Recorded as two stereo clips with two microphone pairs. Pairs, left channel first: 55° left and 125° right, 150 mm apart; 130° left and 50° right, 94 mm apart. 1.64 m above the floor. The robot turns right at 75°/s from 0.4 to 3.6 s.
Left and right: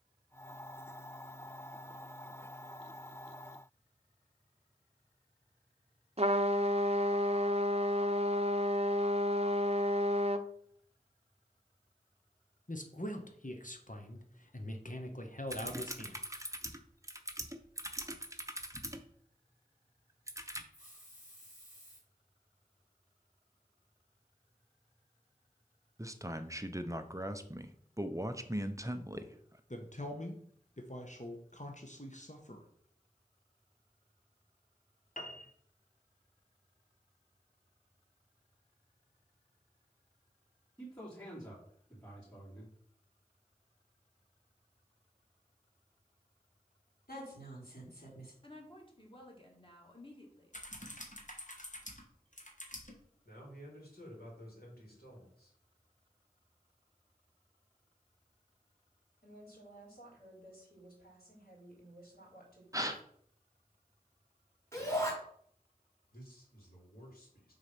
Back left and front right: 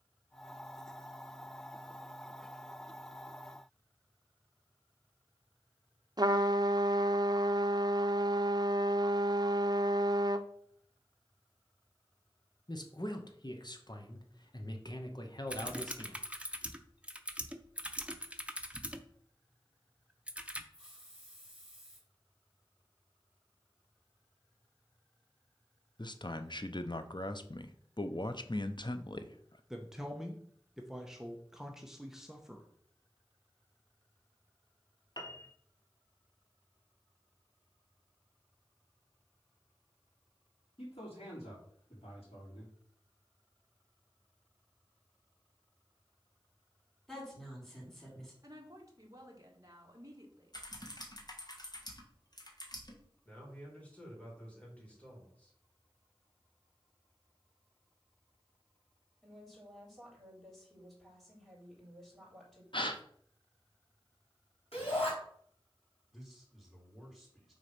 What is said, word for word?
Miss Gwilt, he exclaimed, and mechanically held out his hand. This time she did not grasp me, but watched me intently. Then tell me if I shall consciously suffer. Keep those hands up, advised Bogdan. That's nonsense, said Miss. And I'm going to be well again now, immediately. Now he understood about those empty stalls. And when Sir Lancelot heard this, he was passing heavy and wist not what to do. This is the worst beast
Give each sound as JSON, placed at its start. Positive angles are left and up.
{"t": 6.2, "sound": "a trumpet", "azimuth_deg": -80, "distance_m": 0.5}
{"t": 12.7, "sound": "a man speaking", "azimuth_deg": 90, "distance_m": 1.0}
{"t": 15.5, "sound": "typing on a keyboard", "azimuth_deg": -95, "distance_m": 0.7}
{"t": 20.7, "sound": "a hiss", "azimuth_deg": 35, "distance_m": 4.0}
{"t": 26.0, "sound": "a man speaking", "azimuth_deg": 165, "distance_m": 0.6}
{"t": 29.7, "sound": "a man speaking", "azimuth_deg": 35, "distance_m": 0.9}
{"t": 35.2, "sound": "a piano", "azimuth_deg": 85, "distance_m": 1.2}
{"t": 40.8, "sound": "a man speaking", "azimuth_deg": 130, "distance_m": 3.5}
{"t": 47.1, "sound": "a woman speaking", "azimuth_deg": 45, "distance_m": 4.0}
{"t": 48.4, "sound": "a woman speaking", "azimuth_deg": 5, "distance_m": 1.8}
{"t": 50.5, "sound": "typing on a keyboard", "azimuth_deg": 90, "distance_m": 1.3}
{"t": 53.2, "sound": "a man speaking", "azimuth_deg": 55, "distance_m": 3.5}
{"t": 59.2, "sound": "a woman speaking", "azimuth_deg": 45, "distance_m": 4.0}
{"t": 62.7, "sound": "a gasp", "azimuth_deg": 165, "distance_m": 0.8}
{"t": 64.7, "sound": "a shout", "azimuth_deg": 130, "distance_m": 4.0}
{"t": 66.1, "sound": "a man speaking", "azimuth_deg": 40, "distance_m": 4.0}